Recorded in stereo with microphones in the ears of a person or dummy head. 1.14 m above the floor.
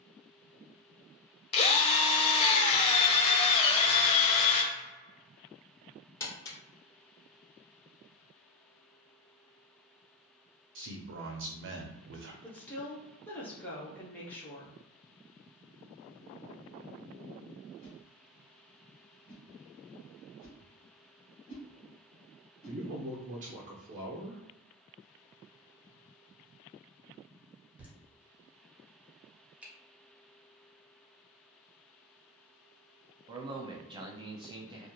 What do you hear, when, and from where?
1.5 s a drill: 30° left (ahead or behind), 0.6 m
6.2 s crumpling: 15° left (ahead or behind), 1.2 m
10.8 s a man speaking: 55° right (ahead or behind), 0.6 m
12.4 s a woman speaking: 10° left (ahead or behind), 0.6 m
17.8 s a whoosh: 55° left (ahead or behind), 1.4 m
22.7 s a man speaking: 40° right (ahead or behind), 0.7 m
27.8 s laughter: 5° right (ahead or behind), 1.2 m
29.6 s a finger snap: 10° right (ahead or behind), 0.8 m
33.3 s a man speaking: 20° right (ahead or behind), 0.6 m